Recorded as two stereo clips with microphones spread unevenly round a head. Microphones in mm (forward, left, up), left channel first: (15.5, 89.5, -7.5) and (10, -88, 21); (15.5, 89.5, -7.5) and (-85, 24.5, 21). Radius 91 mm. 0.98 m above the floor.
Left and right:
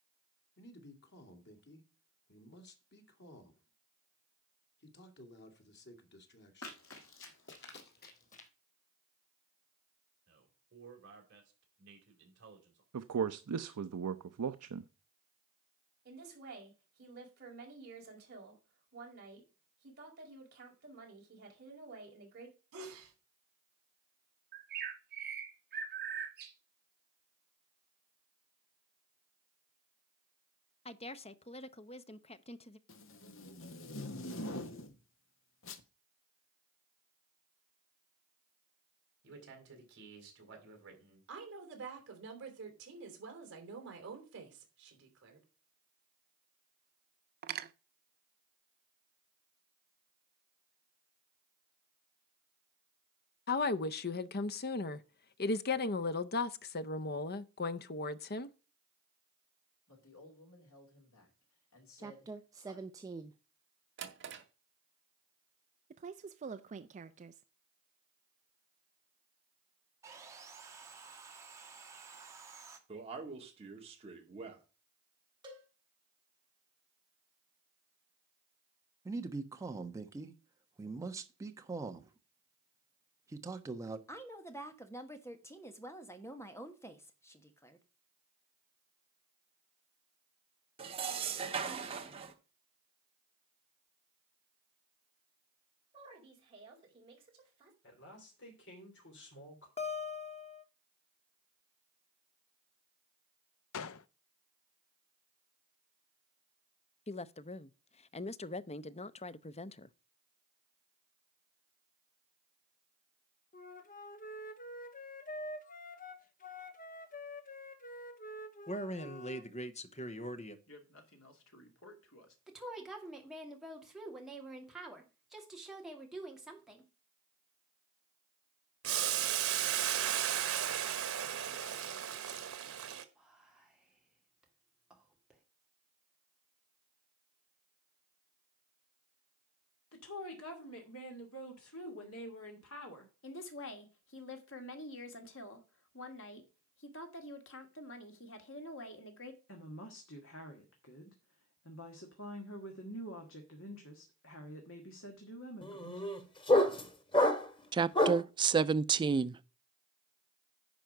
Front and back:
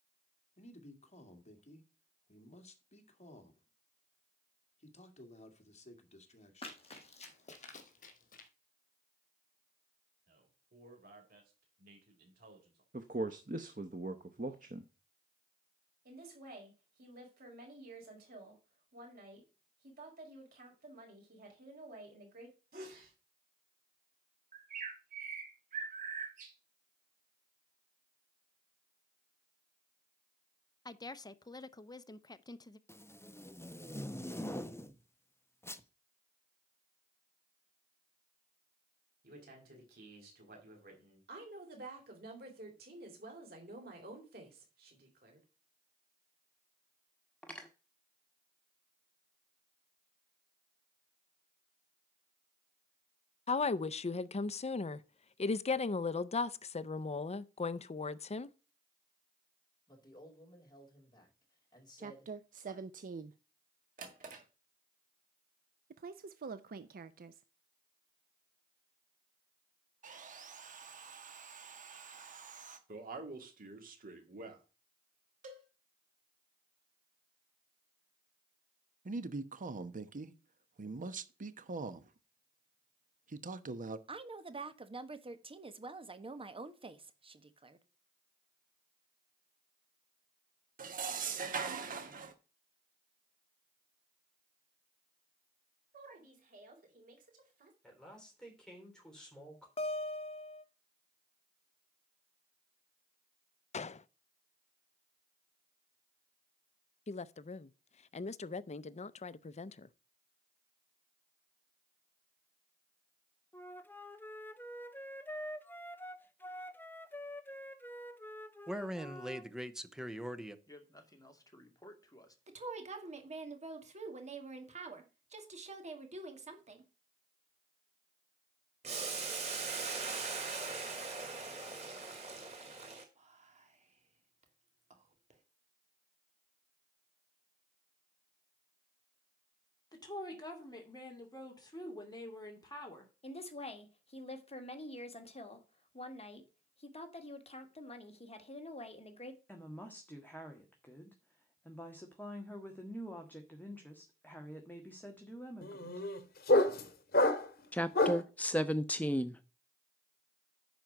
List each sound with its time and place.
0.6 s a man speaking: 60° left, 2 m
6.6 s running footsteps: 80° left, 2.5 m; by 8.5 s 30° left, 1.7 m
10.3 s a man speaking: 130° right, 4 m
12.9 s a man speaking: 95° right, 0.6 m
16.1 s a woman speaking: 135° right, 5 m
22.7 s a sneeze: 110° right, 3.5 m
24.5 s a bird: 130° right, 2 m
30.9 s a woman speaking: 55° left, 0.7 m
32.9 s tape being pulled: 100° left, 1.0 m
39.2 s a man speaking: 130° right, 5 m
41.3 s a woman speaking: 125° right, 3.5 m
47.4 s cutlery clinking: 55° right, 0.6 m
53.5 s a woman speaking: 60° left, 0.5 m
59.9 s a man speaking: 90° left, 5 m
62.0 s a woman speaking: 170° right, 0.6 m
64.0 s a drawer: 115° right, 1.7 m
65.9 s a woman speaking: 150° right, 0.6 m
70.0 s sawing: 170° right, 1.5 m
72.9 s a man speaking: 155° right, 2.5 m
75.4 s a cowbell: 160° right, 3.5 m
79.0 s a man speaking: 170° right, 1.1 m
84.1 s a woman speaking: 160° left, 1.4 m
90.8 s dishes clattering: 155° right, 1.5 m
95.9 s a woman speaking: 155° right, 4.5 m
97.8 s a man speaking: 115° left, 4 m
99.8 s a guitar: 45° left, 1.2 m
103.7 s a gunshot: 75° left, 0.5 m
107.1 s a woman speaking: 40° left, 0.5 m
113.5 s a flute: 90° left, 1.0 m
118.7 s a man speaking: 115° left, 1.0 m
120.7 s a man speaking: 90° left, 2.5 m
122.5 s a woman speaking: 175° left, 2.5 m
128.8 s boiling: 90° right, 1.3 m
133.2 s whispering: straight behind, 2 m
139.9 s a woman speaking: 90° left, 2.5 m
143.2 s a woman speaking: 70° left, 2 m
149.5 s a woman speaking: 110° left, 1.6 m
155.6 s a dog barking: 20° left, 1.1 m
157.7 s a woman speaking: 25° right, 0.5 m